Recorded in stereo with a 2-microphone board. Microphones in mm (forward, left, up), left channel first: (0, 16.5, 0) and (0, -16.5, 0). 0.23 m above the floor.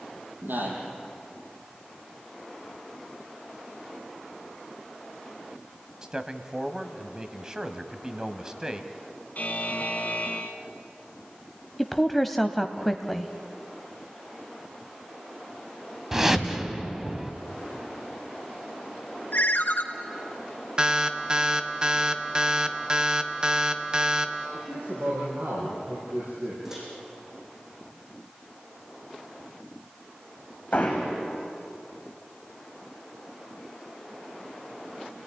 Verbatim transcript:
nine, stepping forward and making sure there could be no mistake. She pulled herself up quickly.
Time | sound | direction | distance
0.4 | a man speaking | 75° right (ahead or behind) | 8 m
6.0 | a man speaking | 20° right (ahead or behind) | 1.3 m
9.3 | a buzzer | 50° left (ahead or behind) | 1.8 m
11.8 | a woman speaking | 5° left (ahead or behind) | 0.9 m
16.1 | a whoosh | 15° right (ahead or behind) | 1.6 m
19.3 | a ringtone | 65° left (ahead or behind) | 1.5 m
20.8 | an alarm | 25° right (ahead or behind) | 1.3 m
24.5 | a man speaking | 70° right (ahead or behind) | 7 m
26.6 | a microwave | 10° right (ahead or behind) | 8.5 m
30.7 | hammering | 55° left (ahead or behind) | 5.5 m